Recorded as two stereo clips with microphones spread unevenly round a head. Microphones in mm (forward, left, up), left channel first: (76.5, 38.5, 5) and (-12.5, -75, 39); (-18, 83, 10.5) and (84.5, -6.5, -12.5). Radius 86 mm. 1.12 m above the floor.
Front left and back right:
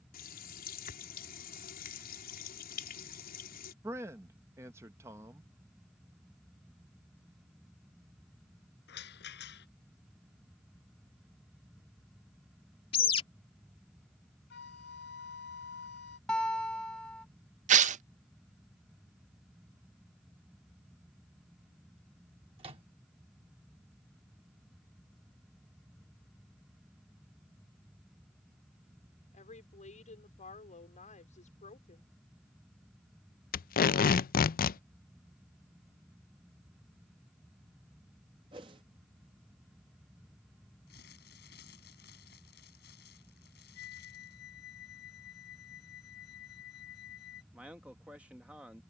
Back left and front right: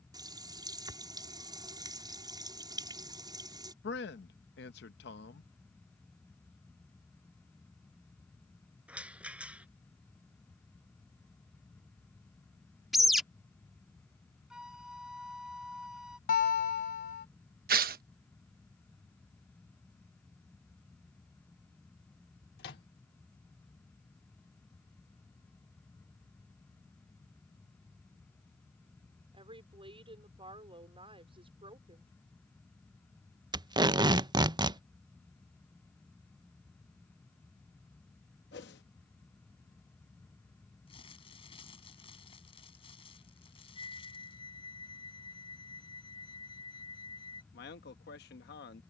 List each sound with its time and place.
0.1 s a running tap: 25° left
3.8 s a man speaking: 155° left
8.9 s a rattle: 45° left
12.9 s a bird: 80° left
14.5 s a flute: 45° left
16.3 s a guitar: 140° left
17.7 s tearing paper: 85° right
22.6 s a microwave: 170° left
29.3 s a woman speaking: 10° left
33.5 s tape being pulled: 20° left
38.5 s a whoosh: 165° left
40.9 s crumpling: 90° left
43.8 s a flute: 85° left
47.5 s a man speaking: 145° left